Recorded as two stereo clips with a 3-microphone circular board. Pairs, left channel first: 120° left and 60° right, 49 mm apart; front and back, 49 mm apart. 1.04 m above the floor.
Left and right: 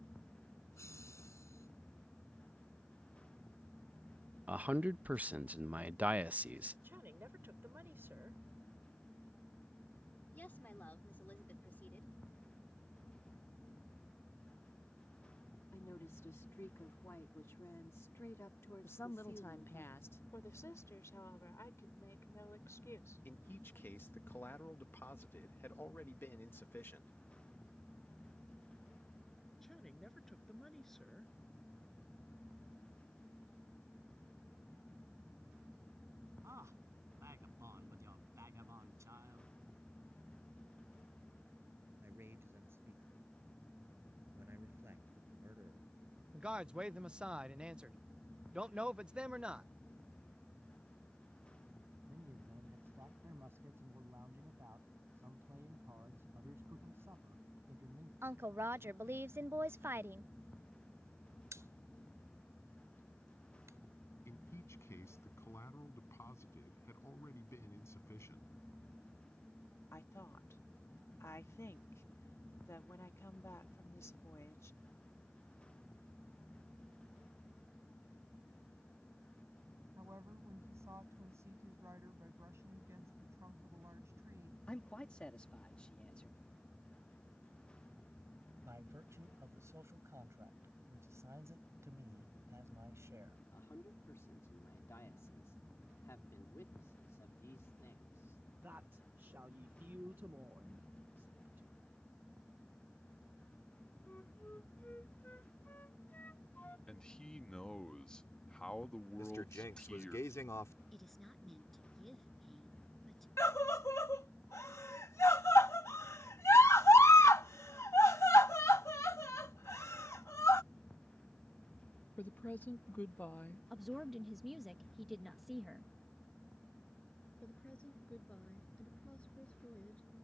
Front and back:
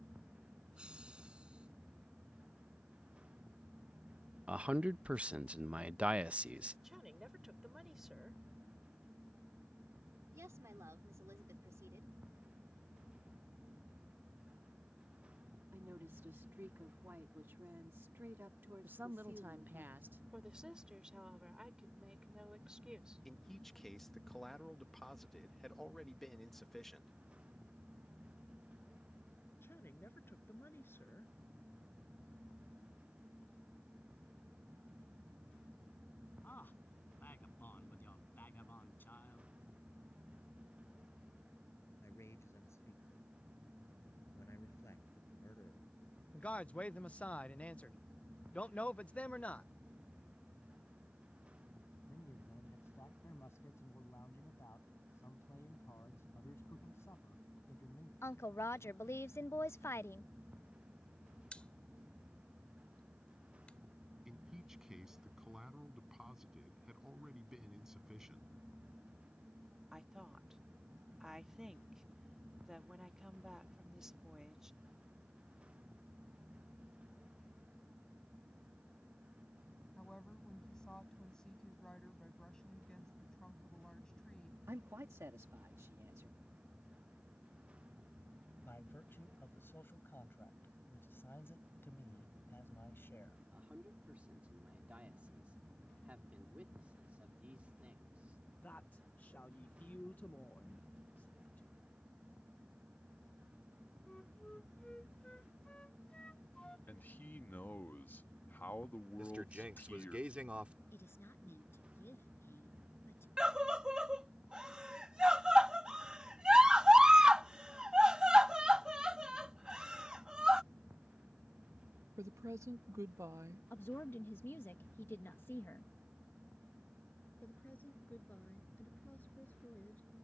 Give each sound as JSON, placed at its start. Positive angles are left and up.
{"t": 0.8, "sound": "laughter", "azimuth_deg": 110}
{"t": 4.5, "sound": "a man speaking", "azimuth_deg": -115}
{"t": 6.8, "sound": "a woman speaking", "azimuth_deg": -100}
{"t": 10.3, "sound": "a woman speaking", "azimuth_deg": 170}
{"t": 15.7, "sound": "a woman speaking", "azimuth_deg": 145}
{"t": 18.8, "sound": "a woman speaking", "azimuth_deg": 140}
{"t": 20.3, "sound": "a woman speaking", "azimuth_deg": 105}
{"t": 23.2, "sound": "a man speaking", "azimuth_deg": 85}
{"t": 29.6, "sound": "a woman speaking", "azimuth_deg": 40}
{"t": 36.4, "sound": "a man speaking", "azimuth_deg": -50}
{"t": 42.0, "sound": "a man speaking", "azimuth_deg": -20}
{"t": 46.3, "sound": "a man speaking", "azimuth_deg": -15}
{"t": 52.1, "sound": "a man speaking", "azimuth_deg": -25}
{"t": 58.2, "sound": "a woman speaking", "azimuth_deg": -25}
{"t": 61.5, "sound": "a pop", "azimuth_deg": -65}
{"t": 64.2, "sound": "a man speaking", "azimuth_deg": 100}
{"t": 69.9, "sound": "a woman speaking", "azimuth_deg": 100}
{"t": 80.0, "sound": "a woman speaking", "azimuth_deg": -75}
{"t": 84.7, "sound": "a man speaking", "azimuth_deg": -175}
{"t": 88.7, "sound": "a man speaking", "azimuth_deg": -40}
{"t": 93.5, "sound": "a man speaking", "azimuth_deg": 120}
{"t": 98.6, "sound": "a woman speaking", "azimuth_deg": -40}
{"t": 104.1, "sound": "a flute", "azimuth_deg": 70}
{"t": 106.9, "sound": "a man speaking", "azimuth_deg": 50}
{"t": 109.2, "sound": "a man speaking", "azimuth_deg": 115}
{"t": 110.9, "sound": "a woman speaking", "azimuth_deg": 35}
{"t": 113.4, "sound": "a scream", "azimuth_deg": 110}
{"t": 122.2, "sound": "a woman speaking", "azimuth_deg": 175}
{"t": 123.7, "sound": "a woman speaking", "azimuth_deg": 30}
{"t": 127.4, "sound": "a woman speaking", "azimuth_deg": 55}